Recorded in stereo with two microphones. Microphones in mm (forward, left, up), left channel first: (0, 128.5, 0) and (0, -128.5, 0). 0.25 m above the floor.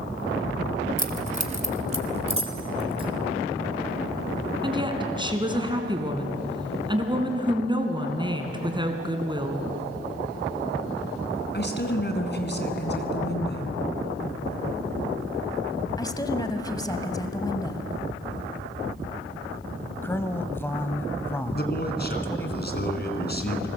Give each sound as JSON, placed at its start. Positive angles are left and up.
{"t": 1.0, "sound": "keys jangling", "side_deg": -30, "distance_m": 1.4}
{"t": 4.6, "sound": "a woman speaking", "side_deg": -20, "distance_m": 2.5}
{"t": 11.5, "sound": "a woman speaking", "side_deg": 40, "distance_m": 2.5}
{"t": 16.0, "sound": "a woman speaking", "side_deg": 15, "distance_m": 1.4}
{"t": 20.0, "sound": "a man speaking", "side_deg": 10, "distance_m": 1.2}
{"t": 21.5, "sound": "a man speaking", "side_deg": 40, "distance_m": 3.0}